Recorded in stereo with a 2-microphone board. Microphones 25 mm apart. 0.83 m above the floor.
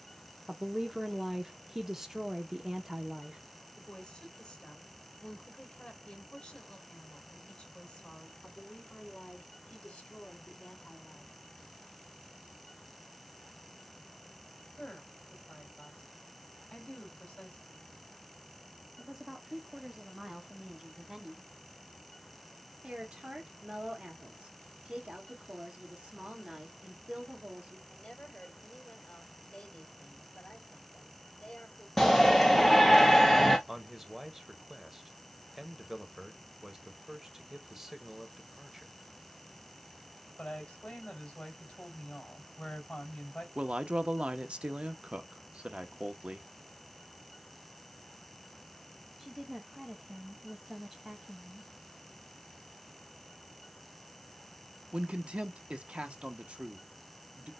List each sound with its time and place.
0.5 s a woman speaking: 20° right (ahead or behind), 0.6 m
3.8 s a woman speaking: 35° left (ahead or behind), 3 m
8.4 s a woman speaking: 60° left (ahead or behind), 3 m
14.8 s a woman speaking: 60° left (ahead or behind), 2.5 m
19.0 s a woman speaking: 30° right (ahead or behind), 1.0 m
22.8 s a woman speaking: 65° right (ahead or behind), 1.7 m
27.9 s a woman speaking: 50° left (ahead or behind), 3.5 m
32.0 s a shout: 10° left (ahead or behind), 0.6 m
33.7 s a man speaking: 20° right (ahead or behind), 0.9 m
40.4 s a woman speaking: 50° left (ahead or behind), 3.5 m
43.5 s a woman speaking: 55° right (ahead or behind), 0.7 m
49.2 s a woman speaking: 20° right (ahead or behind), 0.9 m
54.9 s a man speaking: 60° right (ahead or behind), 0.8 m